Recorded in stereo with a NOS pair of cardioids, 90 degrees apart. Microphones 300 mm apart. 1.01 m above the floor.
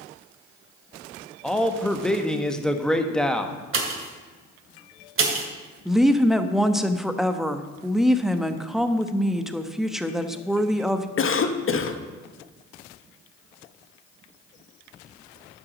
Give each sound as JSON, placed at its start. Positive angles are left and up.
{"t": 1.4, "sound": "a man speaking", "azimuth_deg": 0, "distance_m": 1.3}
{"t": 3.7, "sound": "a pop", "azimuth_deg": -45, "distance_m": 2.0}
{"t": 5.8, "sound": "a woman speaking", "azimuth_deg": 0, "distance_m": 1.0}
{"t": 11.2, "sound": "a cough", "azimuth_deg": 45, "distance_m": 1.2}